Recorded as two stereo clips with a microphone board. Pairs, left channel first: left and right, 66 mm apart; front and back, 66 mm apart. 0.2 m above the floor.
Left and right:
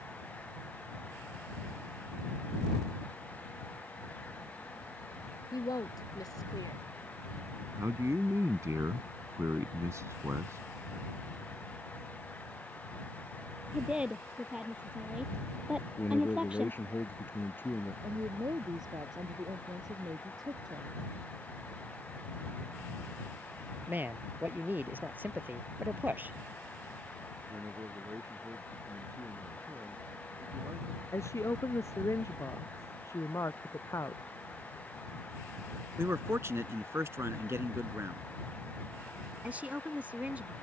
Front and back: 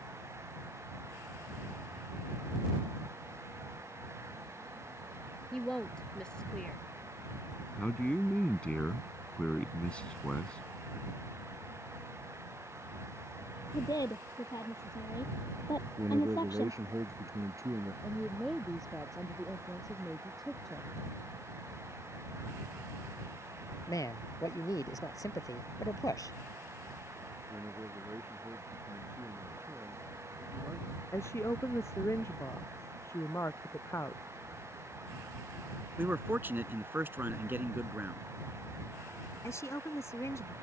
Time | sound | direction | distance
5.5 | a woman speaking | 75° left | ?
7.8 | a man speaking | 70° right | ?
13.7 | a woman speaking | 15° right | ?
16.0 | a man speaking | 150° left | ?
18.0 | a woman speaking | 90° right | ?
23.9 | a man speaking | 30° right | ?
27.5 | a man speaking | 125° right | ?
31.1 | a woman speaking | 45° left | ?
36.0 | a man speaking | 130° right | ?
39.4 | a woman speaking | 25° right | ?